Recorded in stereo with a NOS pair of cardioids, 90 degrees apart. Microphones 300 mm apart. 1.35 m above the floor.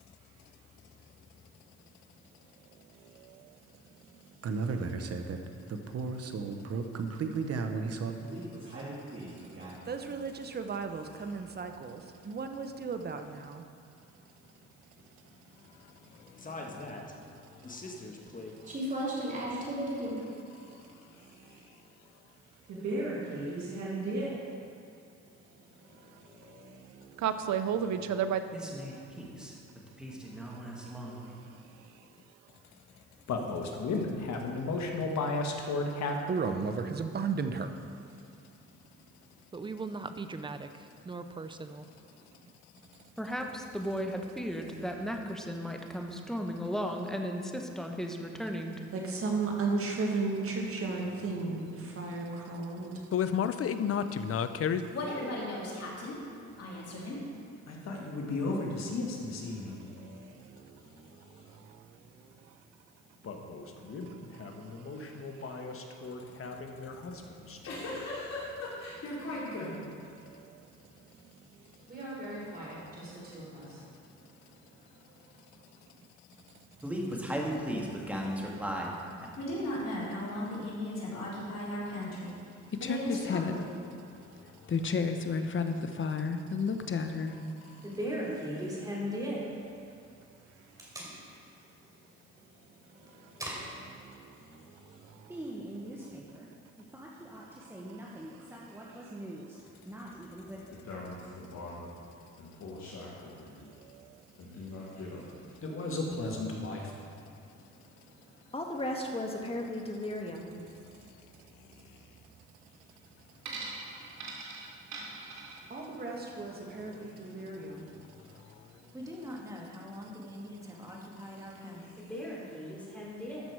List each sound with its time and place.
4.4 s a man speaking: 55° right, 1.1 m
8.2 s a man speaking: 40° right, 3 m
9.9 s a woman speaking: 35° right, 0.8 m
16.4 s a man speaking: 25° left, 1.6 m
18.7 s a woman speaking: 25° right, 3.5 m
22.7 s a woman speaking: 70° right, 2.0 m
27.2 s a woman speaking: 70° right, 0.7 m
28.5 s a man speaking: 5° right, 2 m
33.3 s a man speaking: 65° left, 1.5 m
36.3 s a man speaking: 35° right, 0.8 m
39.5 s a woman speaking: 15° right, 0.6 m
43.2 s a woman speaking: straight ahead, 1.1 m
48.9 s a woman speaking: 50° right, 2 m
53.1 s a man speaking: 50° left, 0.6 m
54.9 s a woman speaking: 55° left, 3 m
57.7 s a man speaking: 60° left, 2 m
63.2 s a man speaking: 45° left, 1.3 m
67.3 s a giggle: 60° left, 3 m
71.9 s a woman speaking: 30° right, 3.5 m
76.8 s a man speaking: 5° right, 2.0 m
79.4 s a woman speaking: 60° left, 4 m
82.7 s a woman speaking: 40° left, 0.9 m
87.8 s a woman speaking: 10° right, 3.5 m
90.8 s tape being pulled: 10° right, 3 m
95.3 s a woman speaking: 10° right, 1.2 m
100.7 s a man speaking: 60° left, 1.9 m
105.6 s a man speaking: 45° left, 2 m
108.5 s a woman speaking: 20° left, 1.5 m
113.5 s a dropped coin: 70° right, 2 m
115.7 s a woman speaking: 30° right, 2 m
118.9 s a woman speaking: 10° right, 2.0 m
122.0 s a woman speaking: 5° left, 3.5 m